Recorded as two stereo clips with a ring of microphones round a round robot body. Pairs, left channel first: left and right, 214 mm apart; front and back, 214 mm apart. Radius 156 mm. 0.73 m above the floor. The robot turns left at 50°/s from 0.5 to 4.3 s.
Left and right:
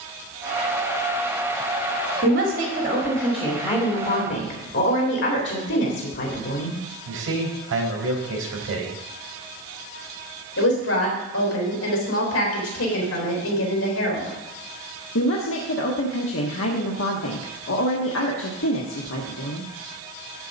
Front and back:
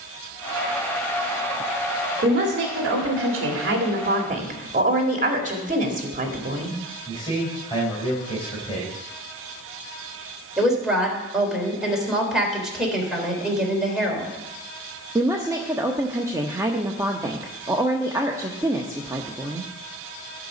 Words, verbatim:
We must stay in the open country and hide in the fog bank, or in the Arch of Phinis, replied the boy. You see, I am a real case for pity. It was brought, opened, and a small package taken from it and given to Harold. We must make for the open country and hide in the fog bank, or in the Arch of Phinis, replied the boy.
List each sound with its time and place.
2.2 s a woman speaking: 130° right, 2.0 m; by 6.8 s 130° left, 2.0 m
7.1 s a man speaking: 75° right, 4 m
10.6 s a woman speaking: 95° left, 4 m
15.2 s a woman speaking: 105° left, 1.2 m